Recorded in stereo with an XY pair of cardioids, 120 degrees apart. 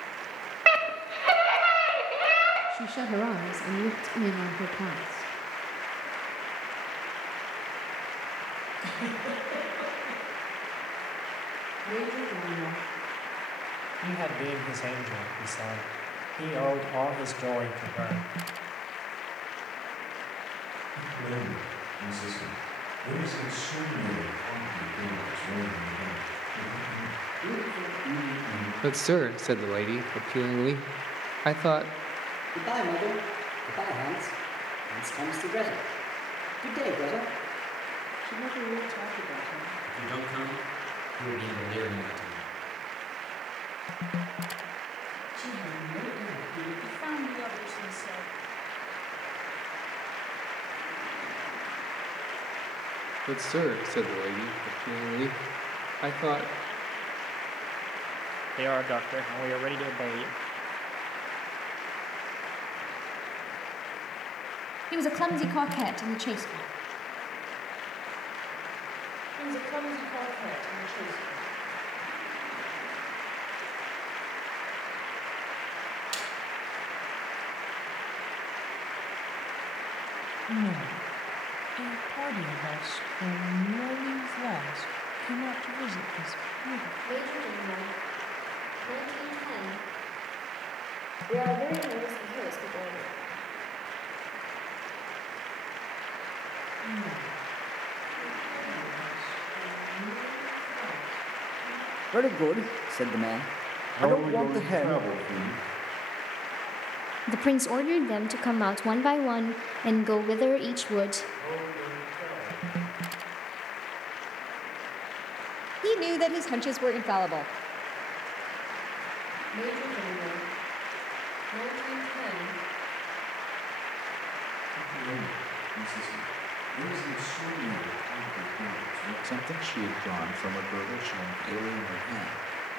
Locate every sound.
0.7 s a scream: 65° right, 2.5 m; by 2.6 s 50° right, 5 m
2.7 s a woman speaking: 35° right, 0.9 m
8.8 s a giggle: 60° right, 6 m
11.8 s a woman speaking: 5° right, 5 m
14.0 s a man speaking: straight ahead, 1.9 m
20.9 s a man speaking: 70° right, 4.5 m
27.4 s a man speaking: 45° right, 4 m
28.8 s a man speaking: 35° right, 0.6 m
32.5 s a man speaking: straight ahead, 4 m
38.2 s a woman speaking: 40° right, 2.5 m
39.9 s a man speaking: 5° right, 5 m
45.4 s a woman speaking: 45° right, 7.5 m
46.8 s a woman speaking: 5° right, 2.5 m
53.3 s a man speaking: 40° right, 1.2 m
58.6 s a man speaking: 30° right, 0.6 m
64.9 s a woman speaking: 10° left, 1.6 m
69.4 s a woman speaking: 40° right, 3.5 m
76.1 s a snare drum: 65° right, 2 m
80.5 s a woman speaking: 25° left, 1.1 m
87.0 s a woman speaking: 55° right, 4.5 m
91.3 s a woman speaking: straight ahead, 4 m
96.8 s a woman speaking: 70° right, 6.5 m
102.1 s a man speaking: 10° right, 0.7 m
104.0 s a man speaking: 65° right, 1.7 m
107.3 s a woman speaking: 10° left, 0.6 m
111.4 s a man speaking: 50° right, 3.5 m
115.8 s a woman speaking: 10° right, 0.6 m
119.5 s a woman speaking: 20° right, 5 m
124.8 s a man speaking: 70° right, 7.5 m
129.2 s a man speaking: 35° right, 1.3 m